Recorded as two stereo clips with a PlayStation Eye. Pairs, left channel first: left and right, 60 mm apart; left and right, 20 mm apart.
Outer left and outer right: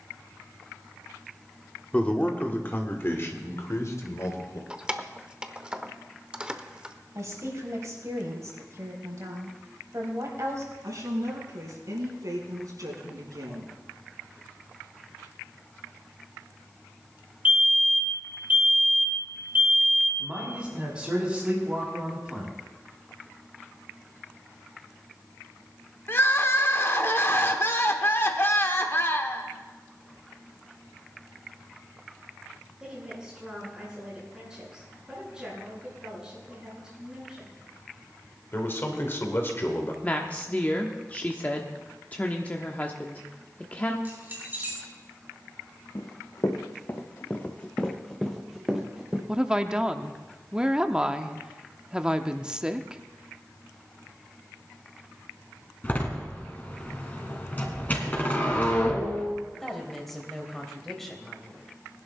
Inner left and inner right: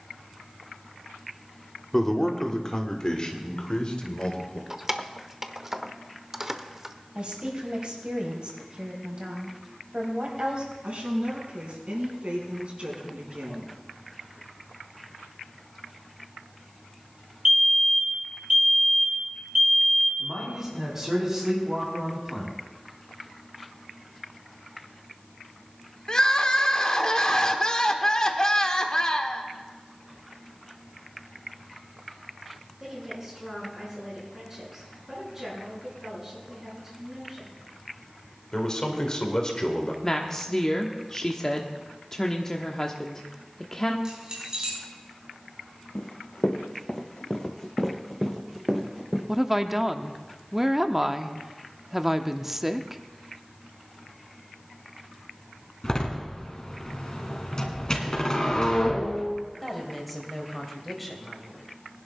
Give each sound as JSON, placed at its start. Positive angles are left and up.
{"t": 1.9, "sound": "a man speaking", "side_deg": 20, "distance_m": 1.5}
{"t": 4.7, "sound": "keys jangling", "side_deg": -15, "distance_m": 0.8}
{"t": 7.2, "sound": "a woman speaking", "side_deg": -55, "distance_m": 3.5}
{"t": 10.8, "sound": "a woman speaking", "side_deg": -75, "distance_m": 5.0}
{"t": 17.4, "sound": "a fire alarm", "side_deg": -25, "distance_m": 2.5}
{"t": 20.2, "sound": "a man speaking", "side_deg": -20, "distance_m": 5.0}
{"t": 26.1, "sound": "crying", "side_deg": 40, "distance_m": 1.0}
{"t": 32.8, "sound": "a woman speaking", "side_deg": -15, "distance_m": 7.0}
{"t": 38.5, "sound": "a man speaking", "side_deg": 40, "distance_m": 2.0}
{"t": 40.0, "sound": "a woman speaking", "side_deg": 25, "distance_m": 1.0}
{"t": 44.0, "sound": "keys jangling", "side_deg": -30, "distance_m": 3.5}
{"t": 46.0, "sound": "running footsteps", "side_deg": 60, "distance_m": 1.9}
{"t": 49.3, "sound": "a woman speaking", "side_deg": -15, "distance_m": 0.7}
{"t": 55.8, "sound": "a door slam", "side_deg": 30, "distance_m": 3.0}
{"t": 59.6, "sound": "a woman speaking", "side_deg": 5, "distance_m": 2.5}